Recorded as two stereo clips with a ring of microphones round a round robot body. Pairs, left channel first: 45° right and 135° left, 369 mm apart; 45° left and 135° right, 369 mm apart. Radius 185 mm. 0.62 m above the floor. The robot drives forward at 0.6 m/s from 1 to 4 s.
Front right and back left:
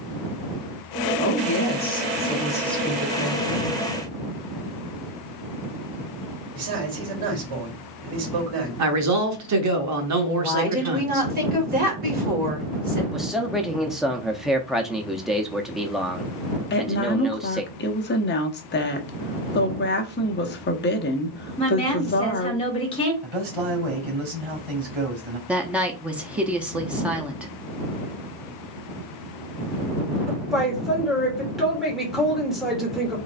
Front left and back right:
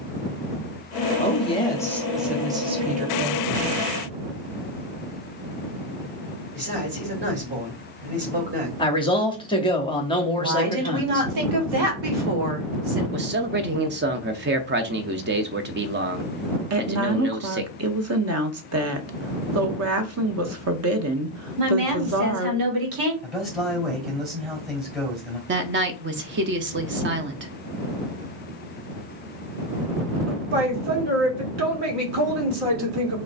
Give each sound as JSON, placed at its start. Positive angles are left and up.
{"t": 1.2, "sound": "a woman speaking", "azimuth_deg": -15, "distance_m": 1.3}
{"t": 6.5, "sound": "a man speaking", "azimuth_deg": 165, "distance_m": 3.0}
{"t": 8.8, "sound": "a man speaking", "azimuth_deg": 115, "distance_m": 1.0}
{"t": 10.3, "sound": "a woman speaking", "azimuth_deg": -160, "distance_m": 2.0}
{"t": 13.1, "sound": "a man speaking", "azimuth_deg": -135, "distance_m": 0.5}
{"t": 16.7, "sound": "a woman speaking", "azimuth_deg": -100, "distance_m": 0.8}
{"t": 21.6, "sound": "a woman speaking", "azimuth_deg": -120, "distance_m": 1.9}
{"t": 23.2, "sound": "a man speaking", "azimuth_deg": 140, "distance_m": 2.5}
{"t": 25.5, "sound": "a woman speaking", "azimuth_deg": -140, "distance_m": 0.7}
{"t": 30.3, "sound": "a woman speaking", "azimuth_deg": -135, "distance_m": 2.0}